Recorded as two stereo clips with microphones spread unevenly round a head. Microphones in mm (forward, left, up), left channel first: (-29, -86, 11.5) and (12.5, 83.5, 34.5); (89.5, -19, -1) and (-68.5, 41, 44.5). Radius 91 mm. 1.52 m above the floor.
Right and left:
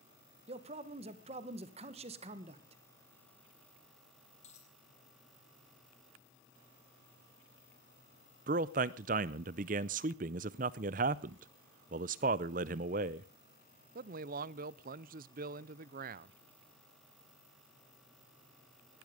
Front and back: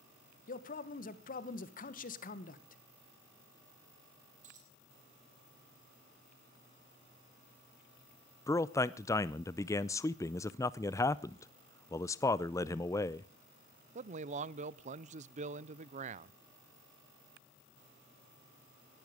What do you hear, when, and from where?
0.5 s a man speaking: 20° left, 1.4 m
4.4 s a dropped coin: 155° right, 6.5 m
8.5 s a man speaking: 60° left, 0.6 m
13.9 s a man speaking: 115° left, 0.6 m